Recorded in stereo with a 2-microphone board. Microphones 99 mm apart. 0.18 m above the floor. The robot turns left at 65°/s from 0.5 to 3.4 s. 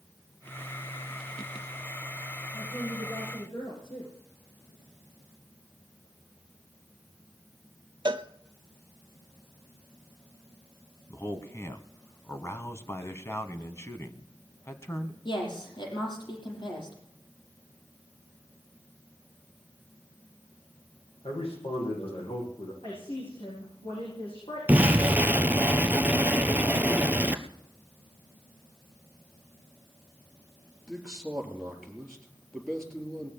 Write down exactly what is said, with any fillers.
I came to the back of the journal, too. The whole camp, aroused by the shouting and shooting, had turned... Yes, it must be confessed. I responded as I hoped with a... I seized him when in his fright... Dick sought an oculist, the best in London.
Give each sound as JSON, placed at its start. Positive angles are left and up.
{"t": 2.5, "sound": "a woman speaking", "azimuth_deg": 160, "distance_m": 6.0}
{"t": 8.1, "sound": "a cowbell", "side_deg": -55, "distance_m": 0.8}
{"t": 11.1, "sound": "a man speaking", "side_deg": 30, "distance_m": 1.1}
{"t": 15.2, "sound": "a woman speaking", "side_deg": 50, "distance_m": 6.0}
{"t": 21.2, "sound": "a man speaking", "side_deg": 75, "distance_m": 8.5}
{"t": 22.8, "sound": "a woman speaking", "side_deg": 75, "distance_m": 8.0}
{"t": 24.7, "sound": "an explosion", "side_deg": -15, "distance_m": 1.1}
{"t": 30.9, "sound": "a man speaking", "side_deg": 5, "distance_m": 3.5}